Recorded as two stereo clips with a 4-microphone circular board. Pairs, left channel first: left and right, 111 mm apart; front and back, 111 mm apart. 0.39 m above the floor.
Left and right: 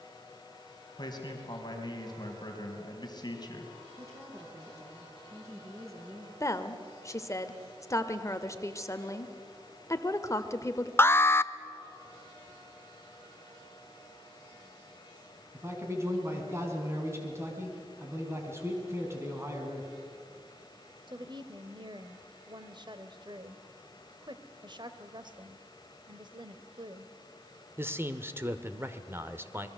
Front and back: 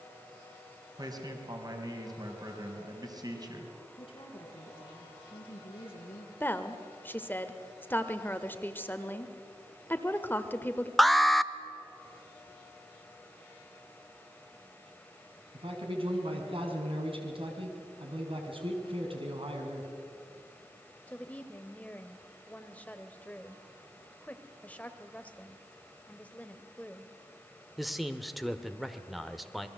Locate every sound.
1.0 s a man speaking: 135° left, 3 m
4.0 s a woman speaking: 35° right, 6 m
6.4 s a woman speaking: 55° left, 1.1 m
11.0 s an alarm: 90° left, 0.6 m
15.5 s a man speaking: 155° right, 4 m
21.1 s a woman speaking: 70° right, 1.5 m
27.8 s a man speaking: 90° right, 1.2 m